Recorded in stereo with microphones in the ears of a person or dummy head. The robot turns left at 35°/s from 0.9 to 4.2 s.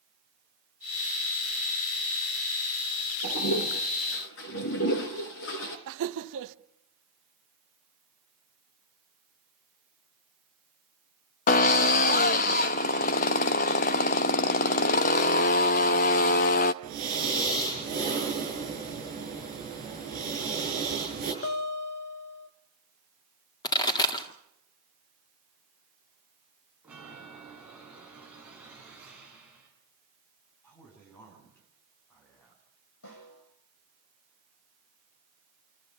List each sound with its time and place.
3.2 s a toilet flushing: 50° left (ahead or behind), 3 m; by 5.8 s 70° left (ahead or behind), 3 m
5.9 s laughter: 65° right (ahead or behind), 1.1 m
11.5 s a drill: 50° left (ahead or behind), 0.6 m
16.8 s breathing: 40° right (ahead or behind), 8.5 m
21.4 s a guitar: 45° left (ahead or behind), 1.0 m
23.6 s a pop: 25° left (ahead or behind), 1.9 m
26.8 s a chime: 10° right (ahead or behind), 6.5 m
30.6 s a man speaking: 10° left (ahead or behind), 7.5 m
33.0 s a snare drum: 70° left (ahead or behind), 8 m